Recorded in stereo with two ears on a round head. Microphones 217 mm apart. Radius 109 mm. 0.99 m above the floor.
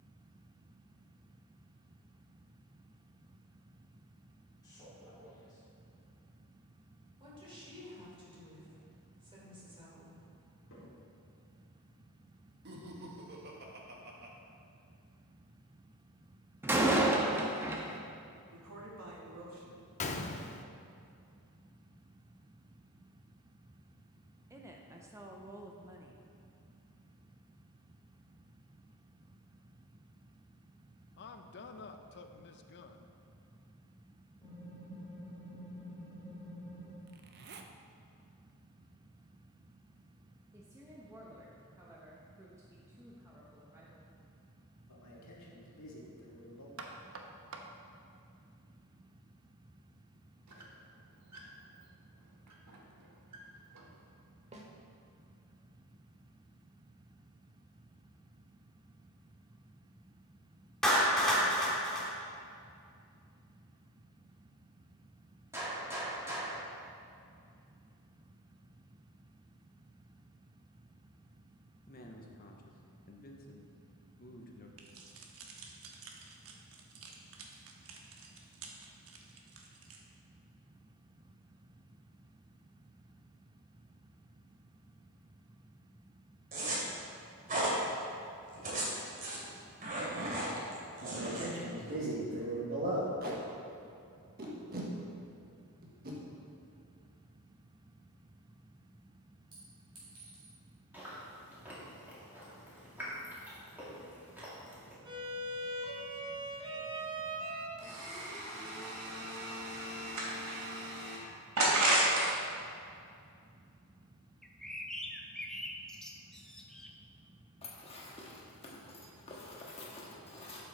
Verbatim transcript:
Shot like rockets. What does she have to do with it? Said Missus Owl. Recorded by erosion. In it, I saw a roll of money. I'm done up tucking this gun. The Syrian warlord, however, proved to be too powerful a rival. But my attention is busy with the remote. The man was conscious, and Vincent moved nervously. Busy with the room below.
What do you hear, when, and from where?
4.6 s a man speaking: 15° left (ahead or behind), 3 m
7.2 s a woman speaking: 20° right (ahead or behind), 3.5 m
10.7 s a crack: 55° left (ahead or behind), 3.5 m
12.7 s laughter: 45° right (ahead or behind), 1.4 m
16.6 s a door slam: 10° right (ahead or behind), 0.7 m
18.5 s a man speaking: 75° right (ahead or behind), 2 m
20.0 s a gunshot: 30° left (ahead or behind), 0.6 m
24.5 s a woman speaking: 10° right (ahead or behind), 0.7 m
31.2 s a man speaking: 45° left (ahead or behind), 0.6 m
34.4 s typing on a keyboard: 15° left (ahead or behind), 1.5 m
37.1 s a zipper: 45° right (ahead or behind), 0.6 m
40.5 s a woman speaking: 15° right (ahead or behind), 0.9 m
44.9 s a man speaking: 75° left (ahead or behind), 1.9 m
46.8 s knocking: 60° right (ahead or behind), 0.8 m
50.5 s a squeak: 75° right (ahead or behind), 1.4 m
54.5 s a snare drum: 30° right (ahead or behind), 1.0 m
60.8 s a clap: centre (ahead or behind), 1.7 m
65.5 s a gunshot: 10° right (ahead or behind), 2.5 m
71.9 s a man speaking: 40° left (ahead or behind), 1.0 m
74.8 s keys jangling: 60° right (ahead or behind), 1.0 m
86.5 s a zipper: 35° right (ahead or behind), 2.5 m
91.0 s a man speaking: 35° right (ahead or behind), 1.8 m
93.2 s tape being pulled: 40° right (ahead or behind), 1.4 m
99.5 s a clink: 20° right (ahead or behind), 3.5 m
100.9 s chewing: 10° right (ahead or behind), 2.5 m
105.0 s a violin: 20° right (ahead or behind), 1.0 m
107.8 s a blender: 75° right (ahead or behind), 3 m
110.2 s crushing: 80° right, 2.5 m
114.4 s a bird: 5° left (ahead or behind), 0.7 m
117.6 s dishes clattering: 25° left (ahead or behind), 1.4 m